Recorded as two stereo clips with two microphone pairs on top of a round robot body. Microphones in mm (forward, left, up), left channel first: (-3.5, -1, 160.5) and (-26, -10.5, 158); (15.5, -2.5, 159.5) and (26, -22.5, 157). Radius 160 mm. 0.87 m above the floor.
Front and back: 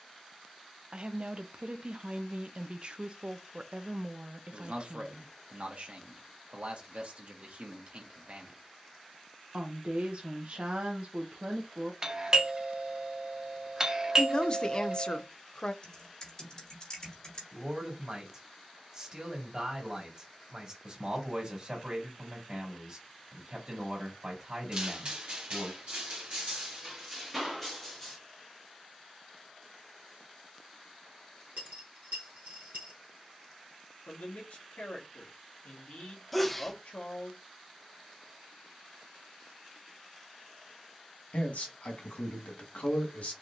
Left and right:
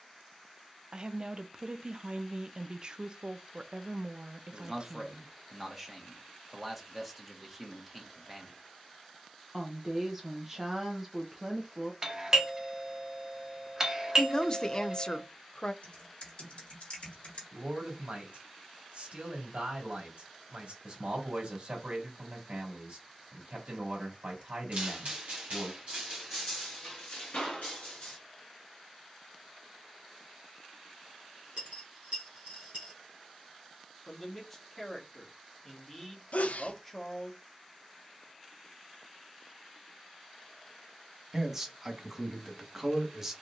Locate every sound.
0.9 s a woman speaking: 115° right, 0.5 m
4.5 s a man speaking: 145° right, 1.6 m
9.5 s a woman speaking: 135° right, 0.8 m
12.0 s a doorbell: 110° right, 1.2 m
14.2 s a woman speaking: 65° left, 0.7 m
15.8 s typing on a keyboard: 75° left, 2.5 m
17.5 s a man speaking: 95° right, 2 m
20.8 s a man speaking: 95° right, 2 m
24.7 s footsteps: 105° right, 1.9 m; by 28.2 s 95° left, 1.9 m
31.6 s a dropped coin: 125° right, 0.8 m
34.1 s a man speaking: 35° left, 1.6 m
36.3 s a sneeze: 110° left, 0.8 m
41.3 s a man speaking: 5° left, 1.6 m